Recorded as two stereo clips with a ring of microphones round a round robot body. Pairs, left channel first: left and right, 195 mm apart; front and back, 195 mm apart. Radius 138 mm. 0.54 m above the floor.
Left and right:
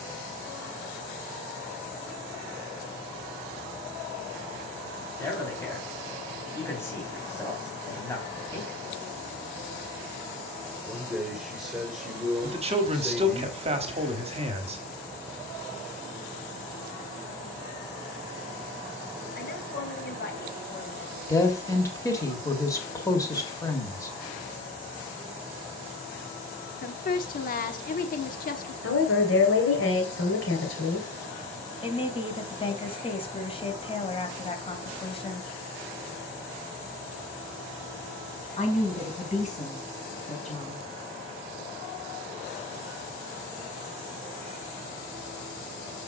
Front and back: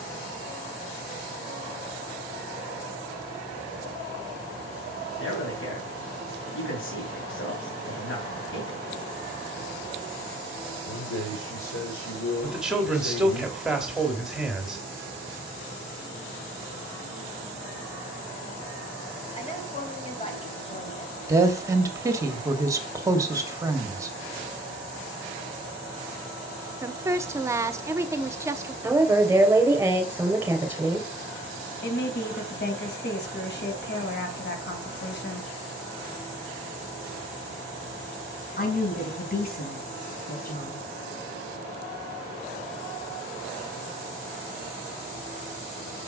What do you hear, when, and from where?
5.2 s a man speaking: 15° left, 3 m
10.9 s a man speaking: 5° right, 2.5 m
12.4 s a man speaking: 95° right, 1.4 m
19.3 s a woman speaking: 55° left, 3.5 m
21.3 s a woman speaking: 135° left, 1.2 m
26.8 s a woman speaking: 110° left, 0.9 m
28.8 s a woman speaking: 100° left, 3 m
31.8 s a woman speaking: 30° left, 2.5 m
38.6 s a woman speaking: 40° left, 4.5 m